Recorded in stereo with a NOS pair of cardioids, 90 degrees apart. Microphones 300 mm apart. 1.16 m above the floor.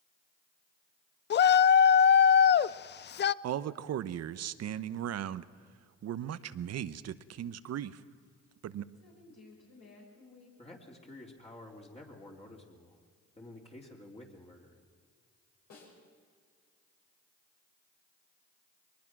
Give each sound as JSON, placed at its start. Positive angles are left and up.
{"t": 1.3, "sound": "a shout", "azimuth_deg": 40, "distance_m": 0.5}
{"t": 3.4, "sound": "a man speaking", "azimuth_deg": -65, "distance_m": 0.9}
{"t": 8.9, "sound": "a woman speaking", "azimuth_deg": 65, "distance_m": 5.0}
{"t": 10.6, "sound": "a man speaking", "azimuth_deg": 20, "distance_m": 3.0}
{"t": 15.7, "sound": "a snare drum", "azimuth_deg": 65, "distance_m": 6.5}